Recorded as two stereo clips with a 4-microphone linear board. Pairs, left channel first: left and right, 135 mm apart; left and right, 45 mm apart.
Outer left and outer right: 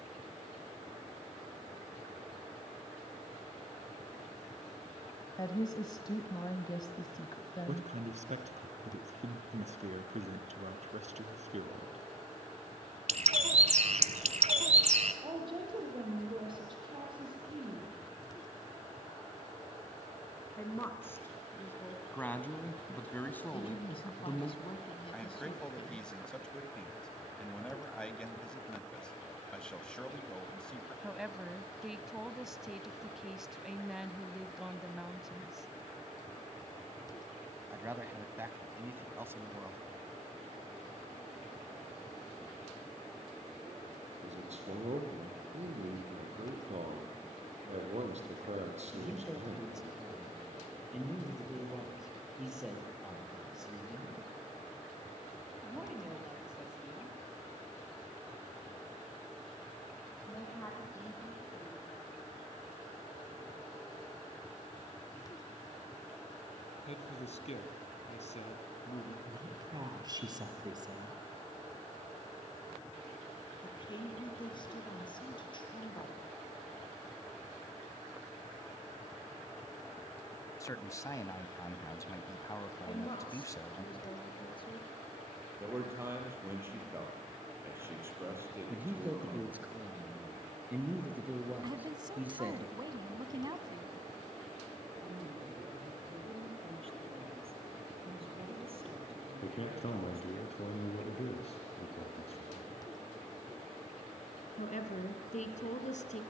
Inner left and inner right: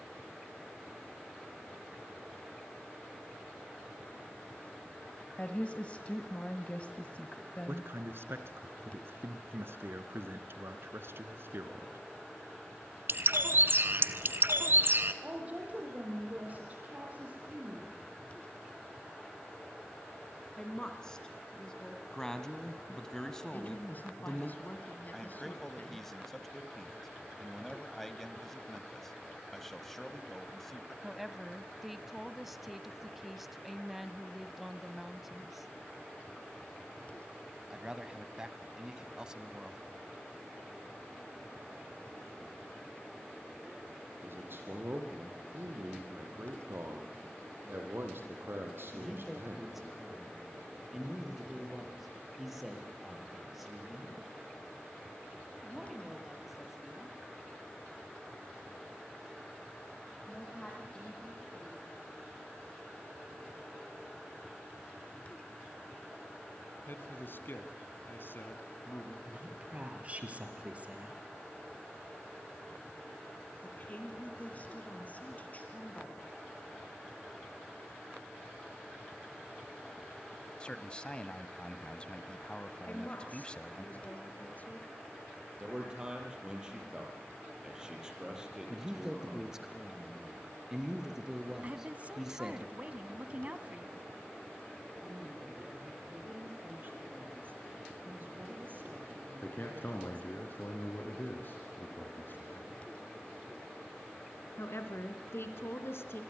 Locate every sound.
5.4 s a woman speaking: 30° left (ahead or behind), 1.6 m
7.7 s a man speaking: 60° right (ahead or behind), 2.5 m
13.1 s a bird: 55° right (ahead or behind), 1.6 m
15.2 s a woman speaking: 35° right (ahead or behind), 8 m
20.6 s a woman speaking: 15° left (ahead or behind), 2.5 m
22.1 s a man speaking: 15° left (ahead or behind), 1.9 m
23.5 s a woman speaking: 45° left (ahead or behind), 2.0 m
25.1 s a man speaking: 5° left (ahead or behind), 1.6 m
31.0 s a woman speaking: 5° right (ahead or behind), 1.1 m
37.7 s a man speaking: 15° right (ahead or behind), 1.6 m
44.2 s a man speaking: 55° right (ahead or behind), 6.5 m
48.9 s a man speaking: 5° right (ahead or behind), 7 m
55.6 s a woman speaking: 5° right (ahead or behind), 6 m
60.3 s a woman speaking: 10° left (ahead or behind), 9 m
66.9 s a man speaking: 55° left (ahead or behind), 2.5 m
69.2 s a woman speaking: 30° right (ahead or behind), 4.5 m
73.6 s a woman speaking: 35° left (ahead or behind), 5.5 m
80.6 s a man speaking: 25° left (ahead or behind), 1.1 m
82.9 s a woman speaking: 40° left (ahead or behind), 4 m
85.6 s a man speaking: 20° right (ahead or behind), 7 m
88.7 s a man speaking: 10° right (ahead or behind), 3 m
91.6 s a woman speaking: 30° right (ahead or behind), 1.6 m
95.0 s a woman speaking: 45° right (ahead or behind), 7 m
99.4 s a man speaking: 50° left (ahead or behind), 3 m
104.6 s a woman speaking: 65° left (ahead or behind), 3.5 m